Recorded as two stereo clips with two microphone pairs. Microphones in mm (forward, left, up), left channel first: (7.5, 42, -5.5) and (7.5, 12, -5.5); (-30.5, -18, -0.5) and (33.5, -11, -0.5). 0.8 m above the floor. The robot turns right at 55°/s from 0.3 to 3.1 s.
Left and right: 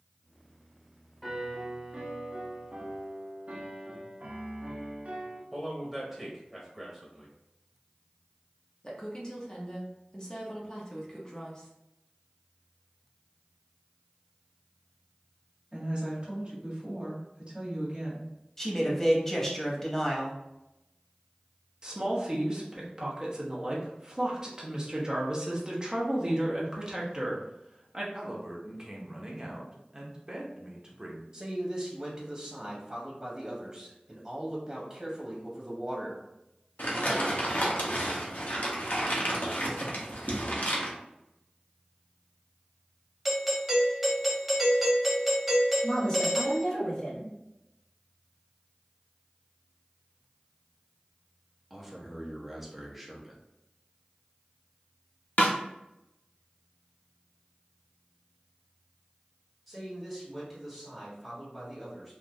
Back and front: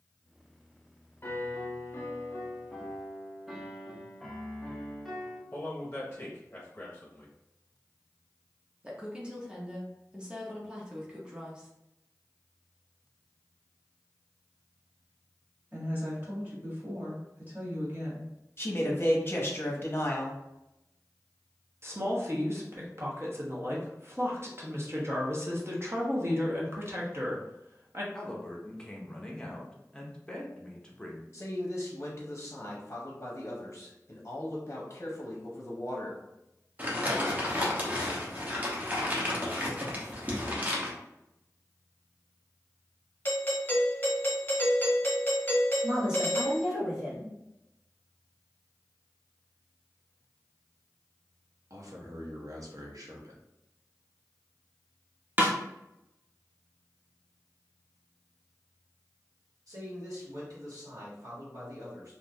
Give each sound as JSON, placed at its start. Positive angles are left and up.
{"t": 1.2, "sound": "a piano", "azimuth_deg": 170, "distance_m": 0.6}
{"t": 5.5, "sound": "a man speaking", "azimuth_deg": 175, "distance_m": 0.9}
{"t": 8.8, "sound": "a woman speaking", "azimuth_deg": 70, "distance_m": 0.9}
{"t": 15.7, "sound": "a woman speaking", "azimuth_deg": -45, "distance_m": 1.6}
{"t": 18.6, "sound": "a man speaking", "azimuth_deg": 155, "distance_m": 0.8}
{"t": 21.8, "sound": "a woman speaking", "azimuth_deg": -30, "distance_m": 0.8}
{"t": 28.1, "sound": "a man speaking", "azimuth_deg": -120, "distance_m": 0.7}
{"t": 31.3, "sound": "a man speaking", "azimuth_deg": -155, "distance_m": 0.7}
{"t": 36.8, "sound": "crumpling", "azimuth_deg": 70, "distance_m": 0.8}
{"t": 43.2, "sound": "a doorbell", "azimuth_deg": 180, "distance_m": 0.9}
{"t": 45.8, "sound": "a woman speaking", "azimuth_deg": 75, "distance_m": 1.1}
{"t": 51.7, "sound": "a man speaking", "azimuth_deg": -5, "distance_m": 0.8}
{"t": 55.4, "sound": "a snare drum", "azimuth_deg": 65, "distance_m": 0.6}
{"t": 59.7, "sound": "a man speaking", "azimuth_deg": 0, "distance_m": 1.6}